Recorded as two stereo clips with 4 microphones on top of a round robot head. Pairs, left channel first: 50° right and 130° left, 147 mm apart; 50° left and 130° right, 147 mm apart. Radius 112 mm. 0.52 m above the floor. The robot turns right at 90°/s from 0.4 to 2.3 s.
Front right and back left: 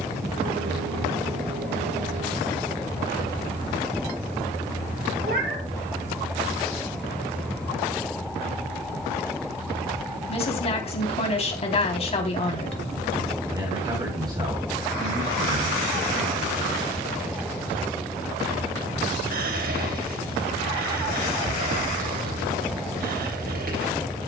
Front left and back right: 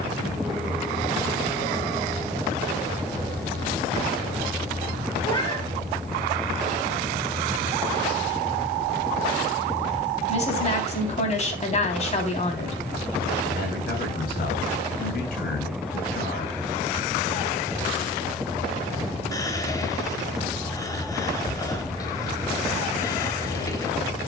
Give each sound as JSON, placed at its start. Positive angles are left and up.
{"t": 5.2, "sound": "a cat meowing", "azimuth_deg": 110, "distance_m": 2.5}
{"t": 10.3, "sound": "a woman speaking", "azimuth_deg": 0, "distance_m": 3.5}
{"t": 13.5, "sound": "a man speaking", "azimuth_deg": 70, "distance_m": 4.0}
{"t": 19.3, "sound": "whispering", "azimuth_deg": 115, "distance_m": 3.0}